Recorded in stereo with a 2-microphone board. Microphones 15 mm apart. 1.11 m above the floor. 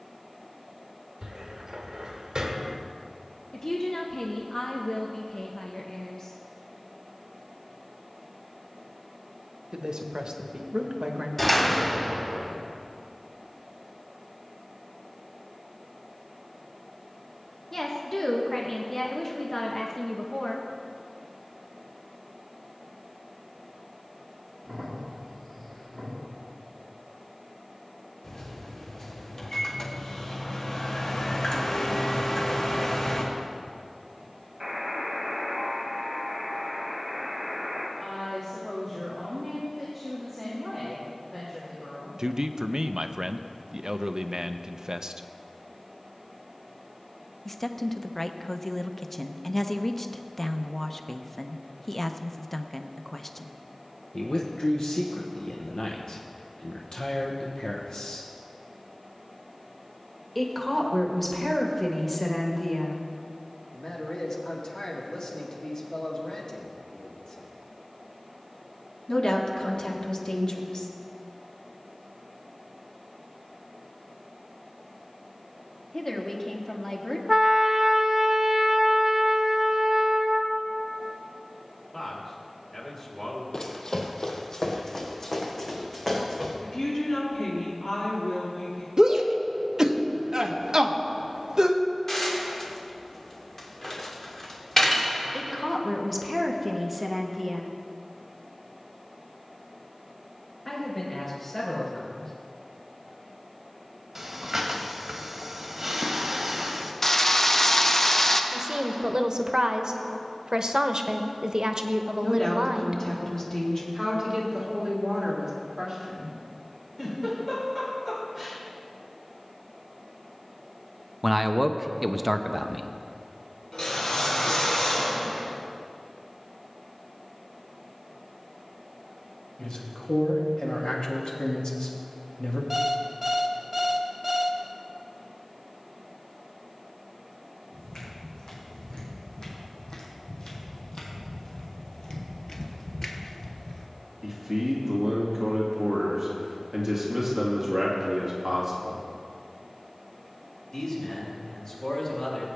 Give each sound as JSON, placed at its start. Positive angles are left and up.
{"t": 1.2, "sound": "a cupboard door", "side_deg": -60, "distance_m": 1.2}
{"t": 3.5, "sound": "a woman speaking", "side_deg": 35, "distance_m": 0.8}
{"t": 9.7, "sound": "a man speaking", "side_deg": -70, "distance_m": 1.2}
{"t": 11.4, "sound": "a door slam", "side_deg": 15, "distance_m": 1.8}
{"t": 17.7, "sound": "a woman speaking", "side_deg": 20, "distance_m": 1.0}
{"t": 24.6, "sound": "a crack", "side_deg": 15, "distance_m": 3.5}
{"t": 28.2, "sound": "a microwave", "side_deg": 50, "distance_m": 2.0}
{"t": 34.6, "sound": "a buzzer", "side_deg": -20, "distance_m": 2.5}
{"t": 38.0, "sound": "a woman speaking", "side_deg": 5, "distance_m": 2.0}
{"t": 42.2, "sound": "a man speaking", "side_deg": -50, "distance_m": 0.6}
{"t": 47.5, "sound": "a woman speaking", "side_deg": 25, "distance_m": 0.7}
{"t": 54.1, "sound": "a man speaking", "side_deg": 55, "distance_m": 1.0}
{"t": 60.4, "sound": "a woman speaking", "side_deg": 15, "distance_m": 1.3}
{"t": 63.7, "sound": "a man speaking", "side_deg": 60, "distance_m": 2.0}
{"t": 69.1, "sound": "a woman speaking", "side_deg": 70, "distance_m": 1.8}
{"t": 75.9, "sound": "a woman speaking", "side_deg": 40, "distance_m": 1.6}
{"t": 77.3, "sound": "a trumpet", "side_deg": -30, "distance_m": 0.7}
{"t": 81.9, "sound": "a man speaking", "side_deg": 40, "distance_m": 2.5}
{"t": 83.5, "sound": "running footsteps", "side_deg": 50, "distance_m": 1.7}
{"t": 86.6, "sound": "a woman speaking", "side_deg": 85, "distance_m": 2.5}
{"t": 89.0, "sound": "a shout", "side_deg": -50, "distance_m": 1.1}
{"t": 92.1, "sound": "dishes clattering", "side_deg": 25, "distance_m": 2.0}
{"t": 95.3, "sound": "a woman speaking", "side_deg": -10, "distance_m": 1.3}
{"t": 100.7, "sound": "a man speaking", "side_deg": 30, "distance_m": 3.5}
{"t": 104.2, "sound": "breathing", "side_deg": -25, "distance_m": 1.6}
{"t": 107.0, "sound": "a drill", "side_deg": 30, "distance_m": 0.7}
{"t": 108.5, "sound": "a woman speaking", "side_deg": -50, "distance_m": 0.8}
{"t": 112.2, "sound": "a woman speaking", "side_deg": 35, "distance_m": 2.5}
{"t": 114.0, "sound": "a woman speaking", "side_deg": -35, "distance_m": 3.0}
{"t": 117.0, "sound": "a giggle", "side_deg": 5, "distance_m": 3.0}
{"t": 121.2, "sound": "a man speaking", "side_deg": -5, "distance_m": 0.6}
{"t": 123.7, "sound": "a whoosh", "side_deg": 70, "distance_m": 3.0}
{"t": 129.6, "sound": "a man speaking", "side_deg": 75, "distance_m": 2.0}
{"t": 132.7, "sound": "an alarm clock", "side_deg": -25, "distance_m": 0.9}
{"t": 137.7, "sound": "footsteps", "side_deg": 65, "distance_m": 4.5}
{"t": 144.2, "sound": "a man speaking", "side_deg": -25, "distance_m": 2.0}
{"t": 150.7, "sound": "a man speaking", "side_deg": 70, "distance_m": 5.0}